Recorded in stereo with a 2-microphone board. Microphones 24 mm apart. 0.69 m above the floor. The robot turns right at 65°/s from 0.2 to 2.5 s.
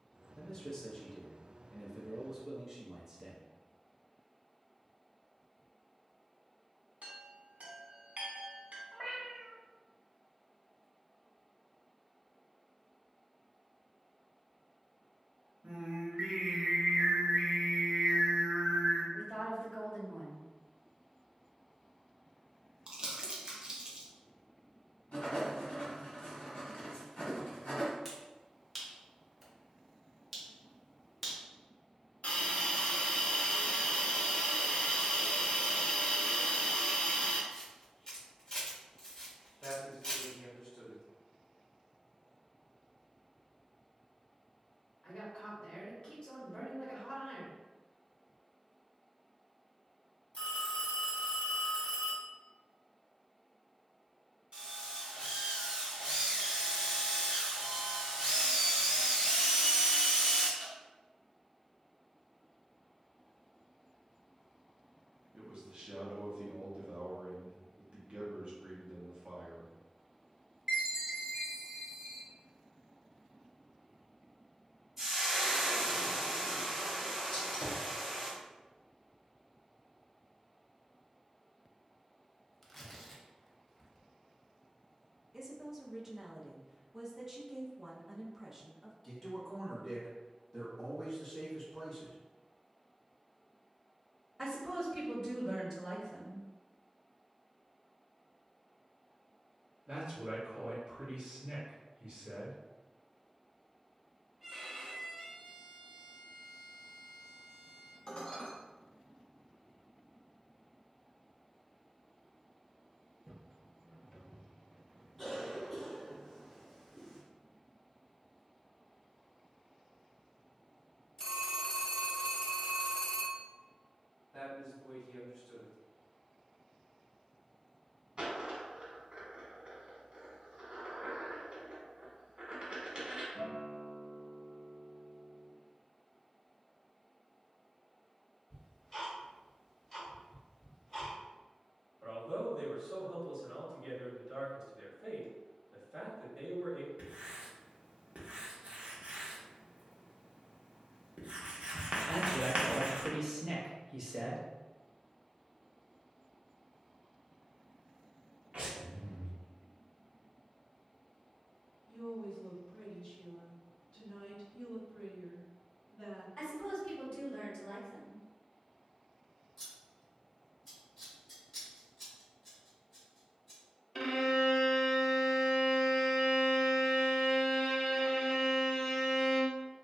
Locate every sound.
0.3 s a man speaking: 25° left (ahead or behind), 0.7 m; by 3.5 s 20° right (ahead or behind), 0.7 m
7.0 s a chime: 85° right, 0.7 m
8.9 s a cat meowing: 10° left (ahead or behind), 1.1 m
15.6 s singing: 55° right (ahead or behind), 0.7 m
19.1 s a woman speaking: 55° left (ahead or behind), 1.4 m
22.9 s crumpling: 40° right (ahead or behind), 0.6 m
25.1 s writing: 65° left (ahead or behind), 1.5 m
28.1 s a finger snap: 5° left (ahead or behind), 0.7 m
32.2 s a hiss: 80° left, 0.6 m
37.5 s a camera shutter: 30° left (ahead or behind), 1.3 m
39.6 s a man speaking: 25° left (ahead or behind), 1.0 m
45.0 s a woman speaking: 45° left (ahead or behind), 1.3 m
50.3 s a phone ringing: 70° left (ahead or behind), 1.4 m
54.5 s a drill: 50° right (ahead or behind), 1.5 m
60.6 s dripping: 50° left (ahead or behind), 1.7 m
65.3 s a man speaking: 45° right (ahead or behind), 0.7 m
70.7 s a chime: 25° right (ahead or behind), 1.0 m
75.0 s frying: 20° right (ahead or behind), 1.0 m
77.3 s a gunshot: 35° left (ahead or behind), 1.3 m
82.6 s tearing paper: 10° left (ahead or behind), 0.5 m
85.3 s a woman speaking: 15° right (ahead or behind), 0.5 m
89.0 s a man speaking: 15° left (ahead or behind), 1.2 m
94.4 s a woman speaking: 10° right (ahead or behind), 1.4 m
99.9 s a man speaking: 55° right (ahead or behind), 1.5 m
104.4 s a violin: 5° right (ahead or behind), 0.9 m
108.1 s dishes clattering: 45° left (ahead or behind), 0.6 m
113.3 s footsteps: 10° right (ahead or behind), 0.7 m; by 115.8 s 60° left (ahead or behind), 1.4 m
115.2 s a cough: 10° left (ahead or behind), 1.2 m
121.2 s a phone ringing: 30° left (ahead or behind), 1.0 m
124.3 s a man speaking: 15° left (ahead or behind), 1.5 m
128.2 s a dropped coin: 45° right (ahead or behind), 0.8 m
133.3 s a guitar: 5° left (ahead or behind), 1.7 m
138.5 s ticking: 15° left (ahead or behind), 1.6 m
142.0 s a man speaking: 30° right (ahead or behind), 1.1 m
147.0 s writing: 90° right, 0.6 m
152.1 s a man speaking: 20° right (ahead or behind), 0.7 m
158.5 s breathing: 60° right (ahead or behind), 1.0 m
161.9 s a woman speaking: 50° left (ahead or behind), 1.3 m
166.4 s a woman speaking: 50° left (ahead or behind), 1.4 m
169.6 s scissors: 10° left (ahead or behind), 1.7 m
173.9 s a violin: 5° left (ahead or behind), 0.5 m